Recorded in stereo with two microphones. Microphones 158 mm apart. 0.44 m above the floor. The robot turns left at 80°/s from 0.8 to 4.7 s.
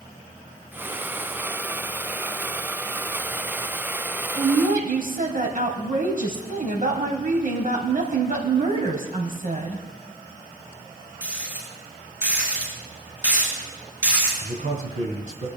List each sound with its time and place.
4.4 s a woman speaking: 40° right (ahead or behind), 3.5 m; by 9.8 s 60° right (ahead or behind), 3.5 m
11.2 s a rattle: 15° right (ahead or behind), 7 m
14.4 s a man speaking: 55° right (ahead or behind), 4 m